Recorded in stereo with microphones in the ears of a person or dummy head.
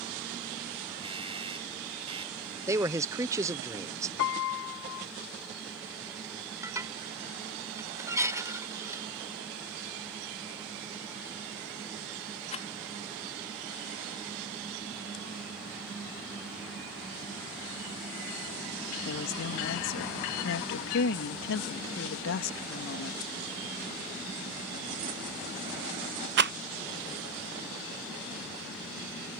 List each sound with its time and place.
1.0 s a doorbell: 30° right (ahead or behind)
2.7 s a man speaking: 15° right (ahead or behind)
4.2 s a piano: 65° left (ahead or behind)
6.6 s dishes clattering: 20° right (ahead or behind)
12.5 s a rattle: 35° left (ahead or behind)
19.1 s a woman speaking: 65° left (ahead or behind)
26.4 s a rattle: 60° right (ahead or behind)